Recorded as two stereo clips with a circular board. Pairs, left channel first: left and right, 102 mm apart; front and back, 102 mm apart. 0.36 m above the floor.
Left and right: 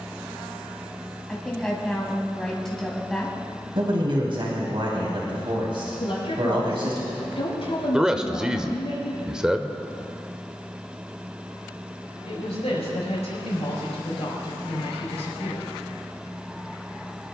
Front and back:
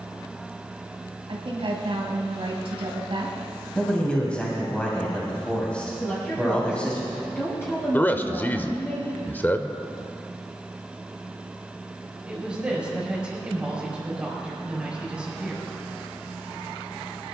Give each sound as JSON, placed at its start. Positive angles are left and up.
{"t": 1.3, "sound": "a woman speaking", "azimuth_deg": 175, "distance_m": 2.5}
{"t": 3.8, "sound": "a man speaking", "azimuth_deg": -75, "distance_m": 3.0}
{"t": 6.0, "sound": "a woman speaking", "azimuth_deg": 65, "distance_m": 6.0}
{"t": 7.9, "sound": "a man speaking", "azimuth_deg": -25, "distance_m": 0.8}
{"t": 12.3, "sound": "a woman speaking", "azimuth_deg": 100, "distance_m": 5.5}